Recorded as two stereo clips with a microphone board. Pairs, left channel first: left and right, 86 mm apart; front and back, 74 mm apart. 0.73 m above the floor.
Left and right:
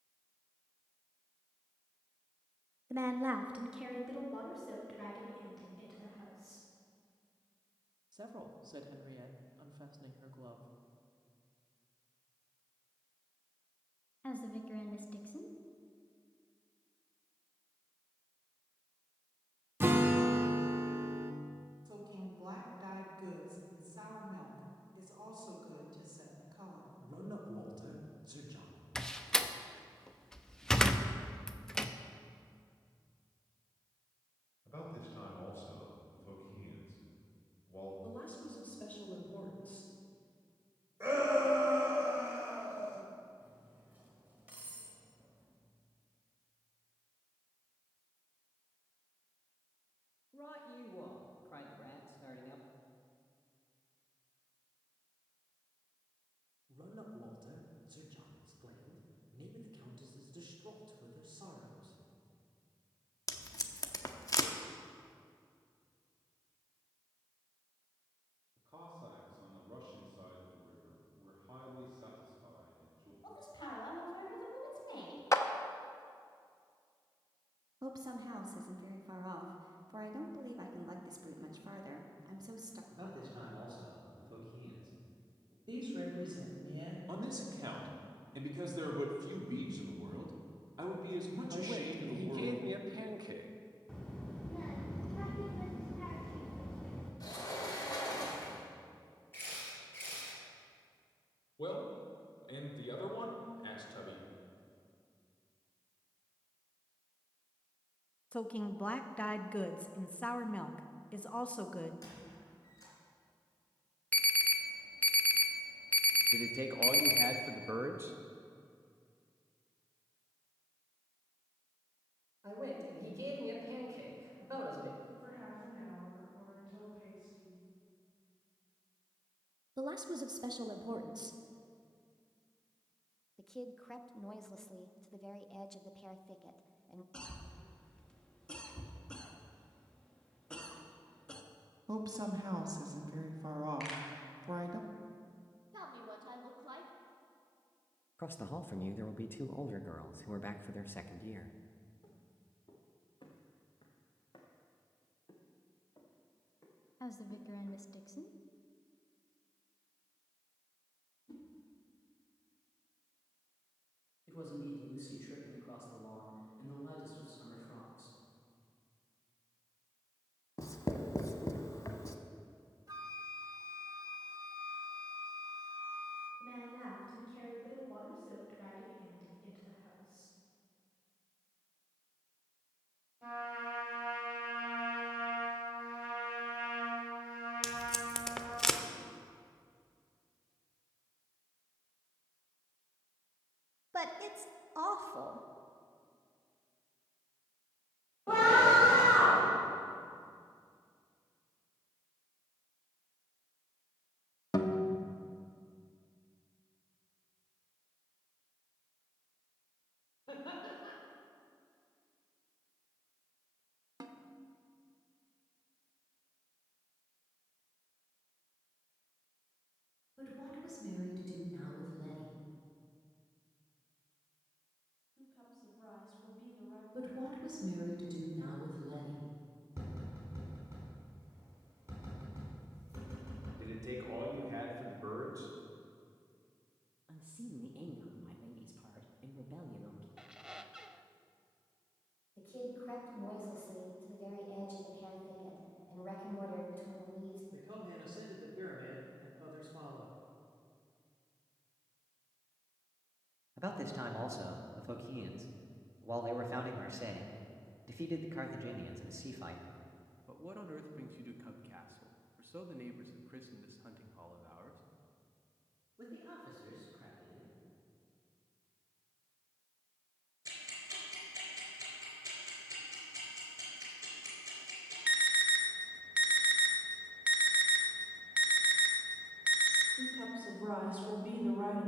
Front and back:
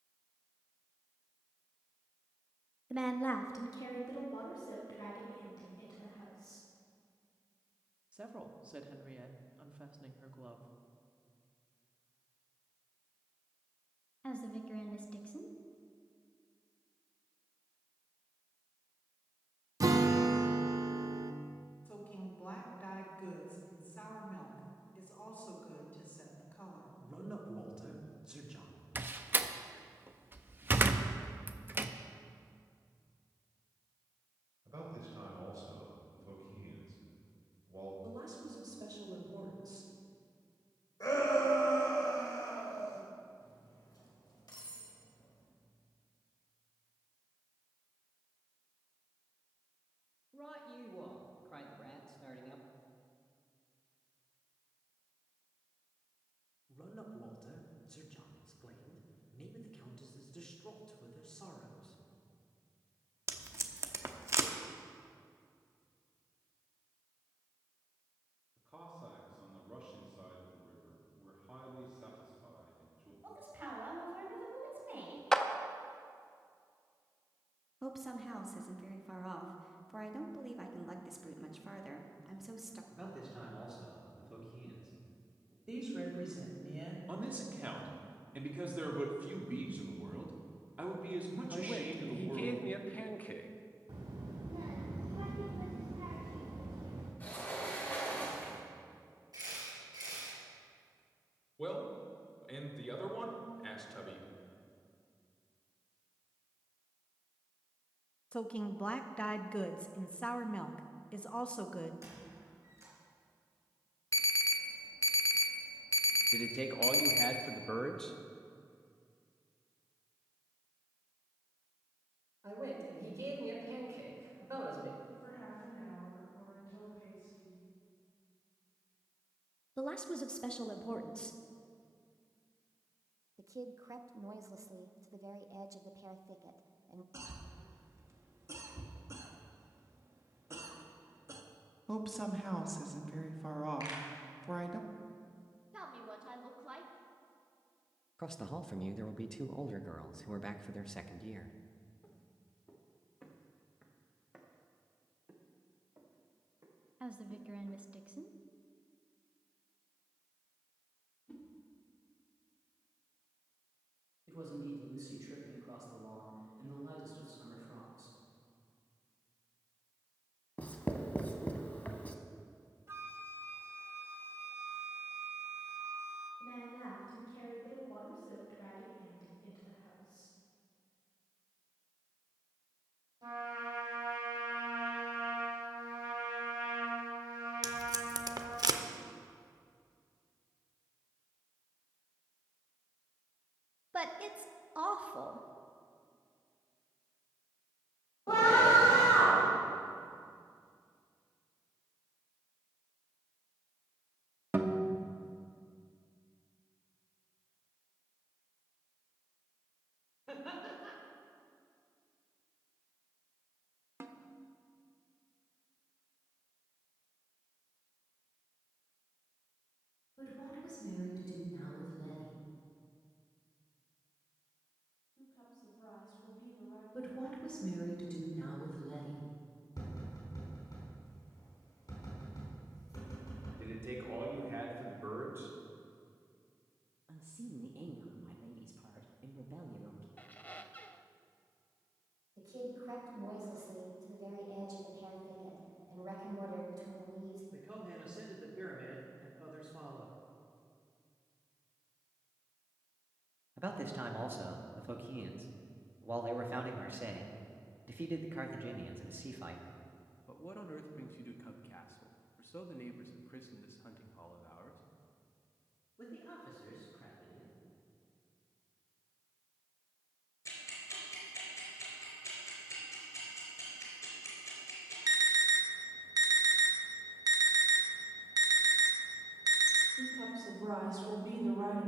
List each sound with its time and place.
2.9 s a woman speaking: 125° right, 0.7 m; by 6.6 s 5° left, 5 m
8.1 s a woman speaking: 110° right, 1.0 m
14.2 s a woman speaking: 45° left, 0.9 m
19.8 s a guitar: 150° right, 0.7 m
21.9 s a woman speaking: 65° right, 2.5 m
27.0 s a man speaking: 105° right, 1.8 m
28.9 s a door slam: 165° left, 0.5 m
34.6 s a man speaking: 150° left, 3.5 m
38.0 s a woman speaking: 160° left, 2.5 m
41.0 s a shout: 30° right, 3 m
43.4 s cutlery clinking: 20° right, 2 m
50.3 s a man speaking: 70° left, 1.3 m
56.7 s a man speaking: 80° right, 1.7 m
63.3 s tape being pulled: 130° left, 0.7 m
68.6 s a man speaking: 110° right, 1.8 m
73.2 s a woman speaking: 115° left, 3 m
75.3 s a clap: 75° left, 0.6 m
77.8 s a woman speaking: 95° right, 1.2 m
82.9 s a man speaking: 100° right, 1.9 m
85.7 s a woman speaking: 100° right, 2 m
87.1 s a man speaking: 115° right, 1.6 m
91.5 s a man speaking: 65° right, 0.9 m
93.9 s a child speaking: 170° left, 0.9 m
97.2 s a sliding door: 60° left, 2 m
99.3 s a camera shutter: 155° left, 3.5 m
101.6 s a man speaking: 85° left, 1.7 m
108.3 s a woman speaking: 45° left, 0.5 m
112.0 s a squeak: 135° left, 3 m
114.1 s an alarm: 25° left, 0.6 m
116.3 s a man speaking: 75° right, 0.6 m
122.4 s a man speaking: 140° right, 2.5 m
125.0 s a woman speaking: 15° right, 4 m
129.8 s a woman speaking: 75° right, 0.8 m
133.4 s a woman speaking: 170° left, 0.6 m
137.1 s a cough: 160° left, 1.2 m
141.9 s a woman speaking: 90° right, 1.0 m
143.8 s a pop: straight behind, 2.5 m
145.7 s a woman speaking: 105° right, 1.4 m
148.2 s a man speaking: 70° left, 0.5 m
152.0 s footsteps: 55° left, 3 m; by 157.8 s 155° left, 3.5 m
157.0 s a woman speaking: 110° left, 0.6 m
161.3 s a whoosh: 70° left, 1.9 m
164.3 s a man speaking: 150° left, 4 m
170.6 s writing: 60° left, 0.8 m
172.9 s a flute: 130° right, 1.3 m
176.4 s a woman speaking: 15° left, 3.5 m
183.2 s a trumpet: 165° right, 5 m
187.6 s tape being pulled: 175° left, 0.5 m
193.9 s a woman speaking: 125° right, 0.7 m
198.3 s a scream: 20° left, 4 m
204.5 s a guitar: 120° left, 0.8 m
210.3 s laughter: 95° left, 2.5 m
214.0 s a snare drum: 125° right, 0.8 m
220.2 s a woman speaking: 5° left, 5 m
225.2 s a woman speaking: 5° left, 4.5 m
226.9 s a woman speaking: 70° right, 2 m
229.8 s tapping: 30° right, 4.5 m
233.6 s a man speaking: 130° right, 2 m
237.1 s a woman speaking: 150° right, 0.8 m
240.2 s a squeak: 25° right, 0.5 m
242.4 s a woman speaking: 155° left, 4.5 m
247.5 s a man speaking: 115° right, 1.5 m
253.6 s a man speaking: 130° right, 1.1 m
260.3 s a man speaking: 40° right, 0.9 m
266.0 s a man speaking: 40° right, 2 m
270.4 s ticking: 40° right, 4 m
275.1 s an alarm: 165° right, 1.1 m
280.0 s a woman speaking: 160° right, 2.5 m